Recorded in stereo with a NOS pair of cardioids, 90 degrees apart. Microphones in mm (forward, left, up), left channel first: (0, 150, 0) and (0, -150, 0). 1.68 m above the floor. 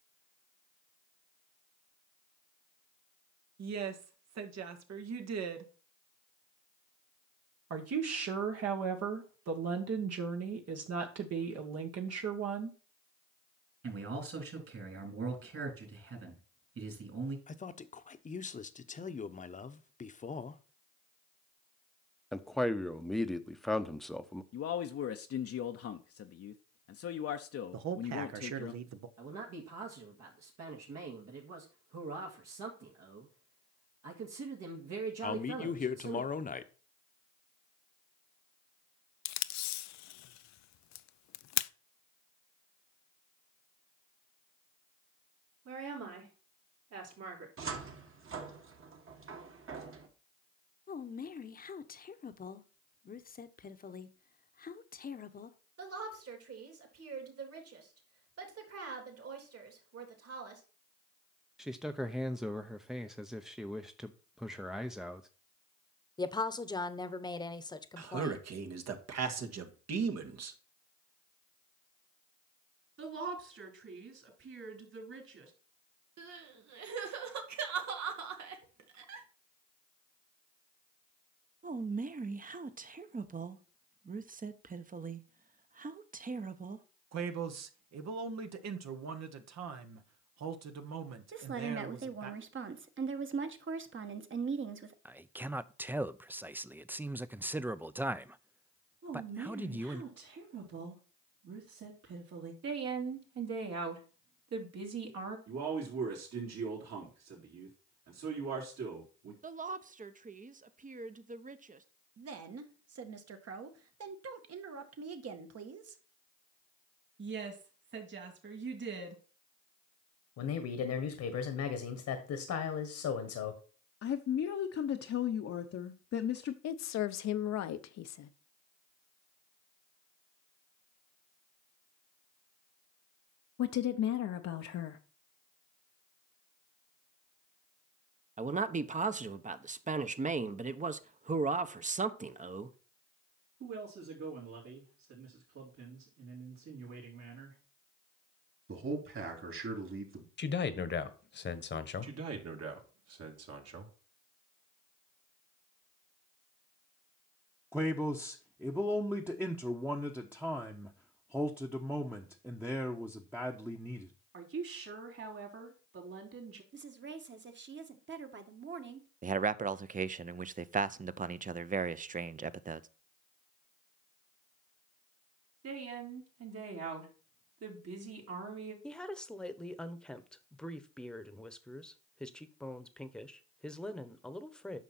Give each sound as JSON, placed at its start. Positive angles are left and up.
{"t": 3.6, "sound": "a woman speaking", "azimuth_deg": -65, "distance_m": 1.7}
{"t": 7.7, "sound": "a woman speaking", "azimuth_deg": -60, "distance_m": 1.5}
{"t": 13.8, "sound": "a man speaking", "azimuth_deg": -50, "distance_m": 4.0}
{"t": 17.5, "sound": "a man speaking", "azimuth_deg": 25, "distance_m": 1.0}
{"t": 22.3, "sound": "a man speaking", "azimuth_deg": 0, "distance_m": 0.9}
{"t": 24.5, "sound": "a man speaking", "azimuth_deg": 55, "distance_m": 0.8}
{"t": 27.7, "sound": "a man speaking", "azimuth_deg": -65, "distance_m": 1.2}
{"t": 29.2, "sound": "a man speaking", "azimuth_deg": -65, "distance_m": 2.0}
{"t": 35.2, "sound": "a man speaking", "azimuth_deg": 30, "distance_m": 1.0}
{"t": 39.2, "sound": "tape being pulled", "azimuth_deg": 70, "distance_m": 0.5}
{"t": 45.6, "sound": "a woman speaking", "azimuth_deg": -60, "distance_m": 3.0}
{"t": 47.6, "sound": "a cupboard door", "azimuth_deg": -45, "distance_m": 1.8}
{"t": 50.9, "sound": "a woman speaking", "azimuth_deg": 30, "distance_m": 1.0}
{"t": 55.8, "sound": "a woman speaking", "azimuth_deg": -55, "distance_m": 3.5}
{"t": 61.6, "sound": "a man speaking", "azimuth_deg": 0, "distance_m": 0.7}
{"t": 66.2, "sound": "a woman speaking", "azimuth_deg": 15, "distance_m": 1.1}
{"t": 68.0, "sound": "a man speaking", "azimuth_deg": -65, "distance_m": 1.8}
{"t": 73.0, "sound": "a woman speaking", "azimuth_deg": -50, "distance_m": 4.0}
{"t": 76.2, "sound": "crying", "azimuth_deg": -70, "distance_m": 1.6}
{"t": 81.6, "sound": "a woman speaking", "azimuth_deg": -30, "distance_m": 1.0}
{"t": 87.1, "sound": "a man speaking", "azimuth_deg": -65, "distance_m": 1.3}
{"t": 91.3, "sound": "a woman speaking", "azimuth_deg": -45, "distance_m": 1.5}
{"t": 95.0, "sound": "a man speaking", "azimuth_deg": -5, "distance_m": 0.6}
{"t": 99.0, "sound": "a woman speaking", "azimuth_deg": -60, "distance_m": 2.5}
{"t": 102.6, "sound": "a woman speaking", "azimuth_deg": -65, "distance_m": 2.5}
{"t": 105.5, "sound": "a man speaking", "azimuth_deg": -65, "distance_m": 3.5}
{"t": 109.4, "sound": "a woman speaking", "azimuth_deg": -25, "distance_m": 0.9}
{"t": 112.2, "sound": "a woman speaking", "azimuth_deg": -55, "distance_m": 1.7}
{"t": 117.2, "sound": "a woman speaking", "azimuth_deg": -40, "distance_m": 2.5}
{"t": 120.4, "sound": "a man speaking", "azimuth_deg": 70, "distance_m": 1.5}
{"t": 124.0, "sound": "a woman speaking", "azimuth_deg": 55, "distance_m": 1.0}
{"t": 126.6, "sound": "a woman speaking", "azimuth_deg": 65, "distance_m": 0.9}
{"t": 133.6, "sound": "a woman speaking", "azimuth_deg": 65, "distance_m": 0.9}
{"t": 138.4, "sound": "a man speaking", "azimuth_deg": -25, "distance_m": 0.9}
{"t": 143.6, "sound": "a man speaking", "azimuth_deg": -65, "distance_m": 3.5}
{"t": 148.7, "sound": "a man speaking", "azimuth_deg": -45, "distance_m": 3.0}
{"t": 150.4, "sound": "a man speaking", "azimuth_deg": 40, "distance_m": 1.2}
{"t": 152.0, "sound": "a man speaking", "azimuth_deg": -55, "distance_m": 2.5}
{"t": 157.7, "sound": "a man speaking", "azimuth_deg": -5, "distance_m": 1.0}
{"t": 164.3, "sound": "a woman speaking", "azimuth_deg": -50, "distance_m": 3.5}
{"t": 166.7, "sound": "a woman speaking", "azimuth_deg": -40, "distance_m": 1.7}
{"t": 169.2, "sound": "a man speaking", "azimuth_deg": -30, "distance_m": 0.6}
{"t": 175.6, "sound": "a woman speaking", "azimuth_deg": -55, "distance_m": 3.0}
{"t": 178.8, "sound": "a woman speaking", "azimuth_deg": 5, "distance_m": 1.1}